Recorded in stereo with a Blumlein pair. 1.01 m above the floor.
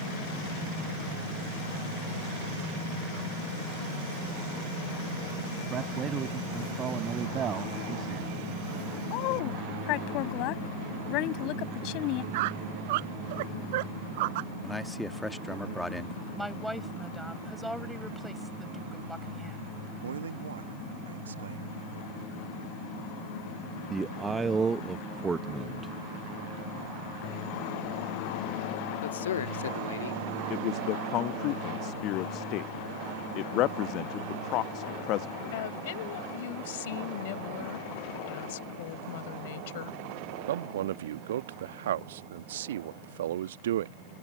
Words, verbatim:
Perhaps later we can install another bell. Oh! cried poor Gluck, running to look up the chimney. When I see a fresh drummer brought in. My wife, madame, has already replaced the Duke of Buckingham. Boiling water, exclaimed. The Isle of Portland. Absurd, said the lady. It was the concrete and spirit state. It represented the proxy present. Have any of you seen Nibbler? Asked old Mother Nature. Come one of you go to the house and see what the fellow is doing.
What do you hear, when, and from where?
5.7 s a man speaking: 30° right
9.1 s a woman speaking: 40° left
12.3 s a squeak: 50° right
14.6 s a man speaking: straight ahead
16.4 s a woman speaking: straight ahead
20.0 s a man speaking: 65° right
23.9 s a man speaking: 15° right
29.0 s a man speaking: 60° left
30.5 s a man speaking: 40° left
35.5 s a woman speaking: 55° left
40.5 s a man speaking: 60° right